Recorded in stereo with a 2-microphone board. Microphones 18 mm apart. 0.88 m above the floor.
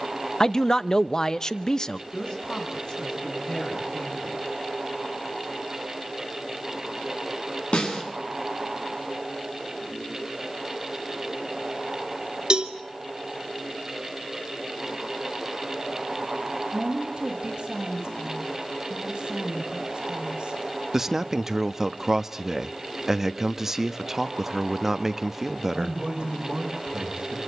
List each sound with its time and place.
0.4 s a man speaking: 35° left (ahead or behind), 0.7 m
2.1 s a woman speaking: 55° left (ahead or behind), 8.5 m
7.7 s a snare drum: 75° left (ahead or behind), 9 m
12.5 s a cowbell: 45° right (ahead or behind), 2.5 m
16.7 s a woman speaking: 60° right (ahead or behind), 7 m
20.9 s a man speaking: 20° right (ahead or behind), 1.1 m
25.7 s a man speaking: 40° right (ahead or behind), 4.5 m